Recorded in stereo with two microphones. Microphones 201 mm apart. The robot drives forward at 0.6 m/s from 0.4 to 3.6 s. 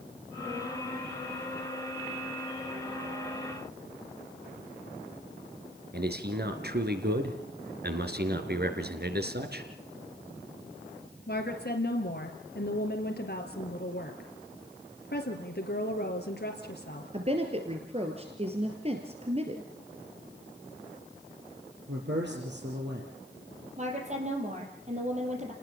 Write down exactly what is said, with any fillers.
And is he not truly good, and must he not be represented as such? Margaret said no more, and the woman went about some little work. Presently the girl arose and dressed herself. A benefit reproached is an offense committed. Reverse the silhouette. Margaret said no more, and the woman went about.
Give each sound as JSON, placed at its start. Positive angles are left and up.
{"t": 5.9, "sound": "a man speaking", "side_deg": -60, "distance_m": 3.0}
{"t": 11.3, "sound": "a woman speaking", "side_deg": 60, "distance_m": 2.5}
{"t": 17.1, "sound": "a woman speaking", "side_deg": -35, "distance_m": 2.5}
{"t": 21.9, "sound": "a man speaking", "side_deg": -65, "distance_m": 4.0}
{"t": 23.8, "sound": "a woman speaking", "side_deg": -40, "distance_m": 5.5}